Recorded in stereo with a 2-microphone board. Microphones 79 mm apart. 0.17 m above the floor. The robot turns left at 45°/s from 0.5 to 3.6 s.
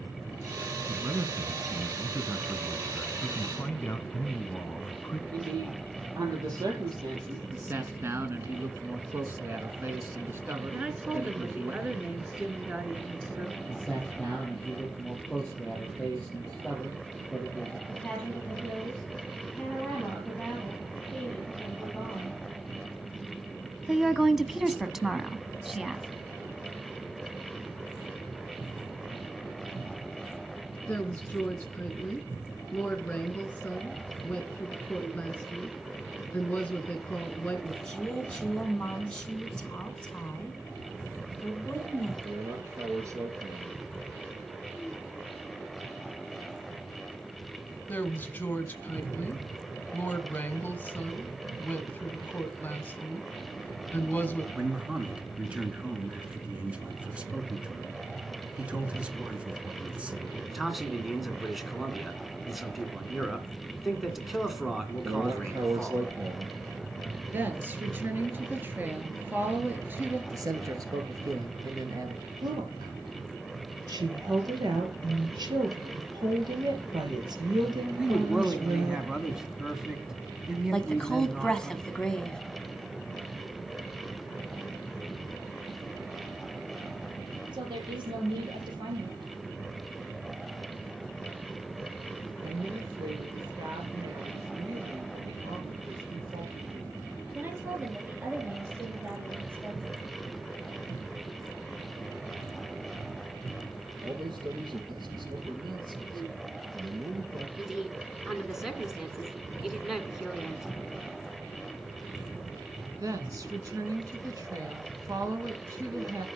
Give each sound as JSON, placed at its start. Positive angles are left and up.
{"t": 0.9, "sound": "a man speaking", "azimuth_deg": -105, "distance_m": 1.4}
{"t": 5.3, "sound": "a woman speaking", "side_deg": -55, "distance_m": 6.5}
{"t": 7.5, "sound": "a man speaking", "side_deg": -30, "distance_m": 1.7}
{"t": 10.7, "sound": "a woman speaking", "side_deg": -15, "distance_m": 2.0}
{"t": 13.7, "sound": "a man speaking", "side_deg": 10, "distance_m": 8.0}
{"t": 17.9, "sound": "a woman speaking", "side_deg": 5, "distance_m": 4.5}
{"t": 23.9, "sound": "a woman speaking", "side_deg": -5, "distance_m": 1.0}
{"t": 30.9, "sound": "a woman speaking", "side_deg": 20, "distance_m": 1.7}
{"t": 37.9, "sound": "a woman speaking", "side_deg": 10, "distance_m": 1.8}
{"t": 42.2, "sound": "a man speaking", "side_deg": -40, "distance_m": 2.5}
{"t": 47.9, "sound": "a woman speaking", "side_deg": 25, "distance_m": 1.5}
{"t": 54.5, "sound": "a man speaking", "side_deg": -15, "distance_m": 1.9}
{"t": 60.5, "sound": "a man speaking", "side_deg": 0, "distance_m": 2.0}
{"t": 65.0, "sound": "a man speaking", "side_deg": -45, "distance_m": 3.5}
{"t": 67.3, "sound": "a woman speaking", "side_deg": -25, "distance_m": 3.0}
{"t": 70.3, "sound": "a man speaking", "side_deg": -50, "distance_m": 2.5}
{"t": 72.4, "sound": "a woman speaking", "side_deg": -60, "distance_m": 3.5}
{"t": 78.0, "sound": "a man speaking", "side_deg": -5, "distance_m": 1.3}
{"t": 80.7, "sound": "a woman speaking", "side_deg": 10, "distance_m": 1.1}
{"t": 87.5, "sound": "a woman speaking", "side_deg": -75, "distance_m": 4.5}
{"t": 92.4, "sound": "a woman speaking", "side_deg": -70, "distance_m": 3.5}
{"t": 97.3, "sound": "a woman speaking", "side_deg": -25, "distance_m": 5.0}
{"t": 104.0, "sound": "a man speaking", "side_deg": -70, "distance_m": 6.0}
{"t": 107.6, "sound": "a woman speaking", "side_deg": -5, "distance_m": 1.9}
{"t": 113.0, "sound": "a woman speaking", "side_deg": -45, "distance_m": 2.0}